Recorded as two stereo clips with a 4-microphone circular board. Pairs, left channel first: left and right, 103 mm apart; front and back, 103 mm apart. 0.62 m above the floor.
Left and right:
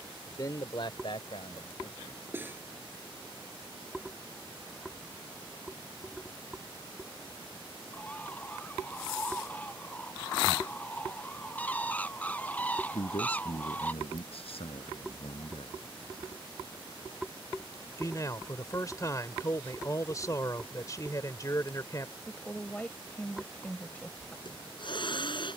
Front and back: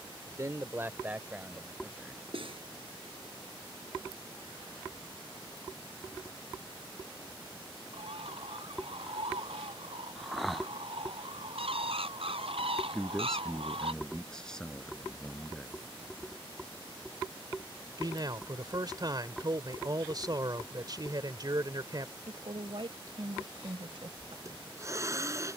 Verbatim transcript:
Thin the black background. Do this and you will earn a week's salary in one day. Janelle, for the first time, told me all the sorrow that she had endured in her camp. Before the white came into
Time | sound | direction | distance
0.3 | a man speaking | 130° left | ?
2.3 | cutlery clinking | 160° right | ?
7.9 | a bird | 165° left | ?
12.9 | a man speaking | 85° left | ?
18.0 | a man speaking | 140° left | ?
22.3 | a woman speaking | 160° left | ?
24.4 | a hiss | 120° left | ?